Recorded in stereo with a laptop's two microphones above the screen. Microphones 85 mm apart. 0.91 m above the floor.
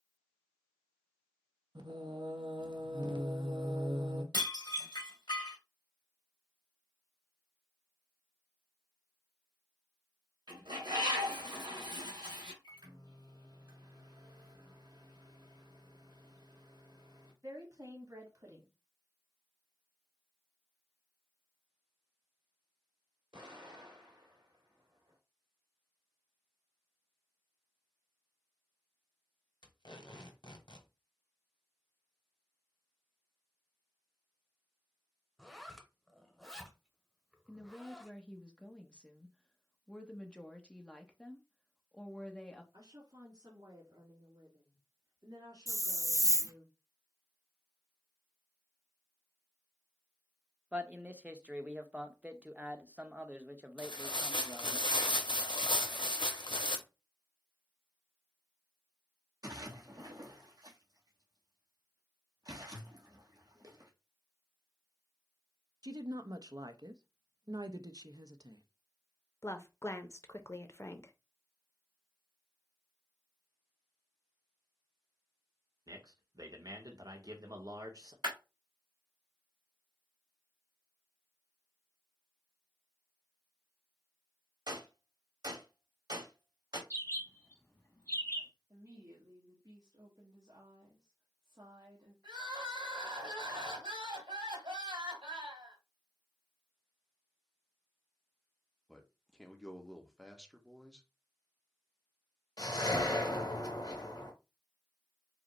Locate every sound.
1.8 s singing: 70° right (ahead or behind), 0.8 m
4.3 s dishes clattering: 60° left (ahead or behind), 2.0 m
10.5 s a bird: 70° right (ahead or behind), 2.5 m
12.6 s a microwave: 60° right (ahead or behind), 2.5 m
17.4 s a woman speaking: 45° right (ahead or behind), 1.6 m
23.3 s an explosion: 80° right, 2 m
29.6 s tape being pulled: 65° left (ahead or behind), 1.1 m
35.4 s a zipper: 5° left (ahead or behind), 0.8 m
37.5 s a woman speaking: 10° left (ahead or behind), 0.8 m
42.7 s a woman speaking: 45° right (ahead or behind), 2.5 m
45.7 s a hiss: 40° right (ahead or behind), 0.6 m
50.7 s a man speaking: 15° right (ahead or behind), 0.8 m
53.8 s tearing paper: 70° left (ahead or behind), 0.8 m
59.4 s a splash: 50° right (ahead or behind), 1.1 m
65.8 s a woman speaking: 55° right (ahead or behind), 0.6 m
69.4 s a woman speaking: 35° left (ahead or behind), 0.5 m
75.9 s a man speaking: 50° right (ahead or behind), 0.9 m
78.2 s a clap: 75° right (ahead or behind), 2.5 m
84.7 s a gunshot: 60° right (ahead or behind), 1.1 m
86.9 s a bird: 30° left (ahead or behind), 1.9 m
88.7 s a woman speaking: 55° right (ahead or behind), 1.3 m
92.2 s crying: 80° right, 1.6 m
98.9 s a man speaking: 5° left (ahead or behind), 1.1 m
102.6 s a whoosh: 55° left (ahead or behind), 1.0 m